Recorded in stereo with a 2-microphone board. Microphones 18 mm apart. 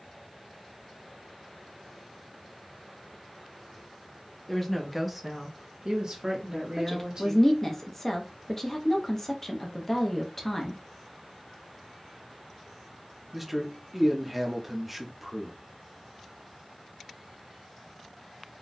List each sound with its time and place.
4.5 s a woman speaking: 20° left (ahead or behind), 0.8 m; by 7.4 s 45° right (ahead or behind), 1.6 m
6.8 s a woman speaking: 25° left (ahead or behind), 0.8 m
13.3 s a man speaking: 10° right (ahead or behind), 0.8 m